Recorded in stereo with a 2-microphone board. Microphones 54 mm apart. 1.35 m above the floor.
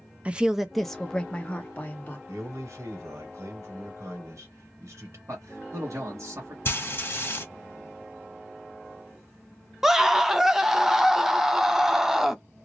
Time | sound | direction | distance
0.2 | a woman speaking | 25° right (ahead or behind) | 0.5 m
2.3 | a man speaking | 70° right (ahead or behind) | 1.4 m
5.3 | a man speaking | 80° right | 1.2 m
6.7 | frying | 50° left (ahead or behind) | 1.4 m
9.8 | a scream | 10° right (ahead or behind) | 0.6 m